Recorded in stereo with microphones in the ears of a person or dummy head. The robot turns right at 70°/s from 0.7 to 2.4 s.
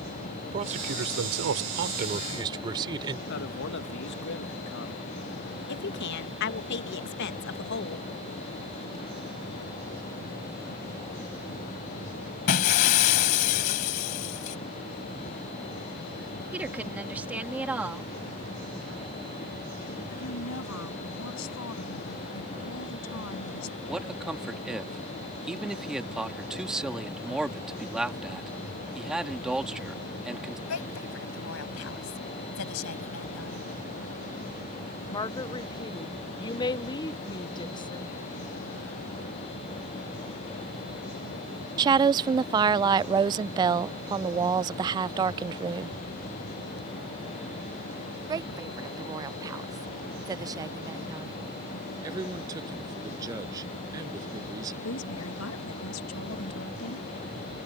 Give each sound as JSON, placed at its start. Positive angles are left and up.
{"t": 0.5, "sound": "a man speaking", "azimuth_deg": -145}
{"t": 3.3, "sound": "a man speaking", "side_deg": 65}
{"t": 5.7, "sound": "a woman speaking", "side_deg": 60}
{"t": 12.5, "sound": "breaking glass", "side_deg": 45}
{"t": 16.5, "sound": "a woman speaking", "side_deg": -10}
{"t": 20.1, "sound": "a woman speaking", "side_deg": 80}
{"t": 23.9, "sound": "a man speaking", "side_deg": -5}
{"t": 30.7, "sound": "a woman speaking", "side_deg": 90}
{"t": 35.1, "sound": "a woman speaking", "side_deg": 25}
{"t": 41.8, "sound": "a woman speaking", "side_deg": -25}
{"t": 48.3, "sound": "a woman speaking", "side_deg": -20}
{"t": 52.0, "sound": "a man speaking", "side_deg": -20}
{"t": 54.8, "sound": "a woman speaking", "side_deg": 75}